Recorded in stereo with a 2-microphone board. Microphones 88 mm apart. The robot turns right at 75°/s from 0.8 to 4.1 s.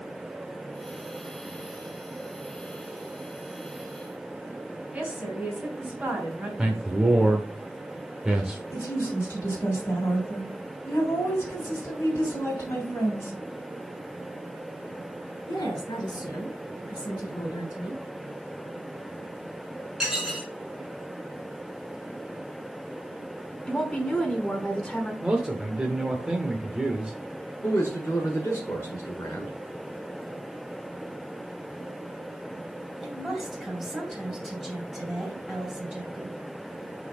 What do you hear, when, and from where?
4.9 s a woman speaking: 15° right (ahead or behind), 3.5 m
6.6 s a man speaking: 10° right (ahead or behind), 0.9 m
8.7 s a woman speaking: 30° left (ahead or behind), 3 m
15.5 s a woman speaking: 50° left (ahead or behind), 3 m
20.0 s dishes clattering: 10° right (ahead or behind), 3 m
23.7 s a woman speaking: 10° left (ahead or behind), 1.2 m
25.2 s a man speaking: 10° right (ahead or behind), 0.9 m
27.6 s a man speaking: 30° left (ahead or behind), 1.3 m
33.0 s a woman speaking: 5° right (ahead or behind), 2.5 m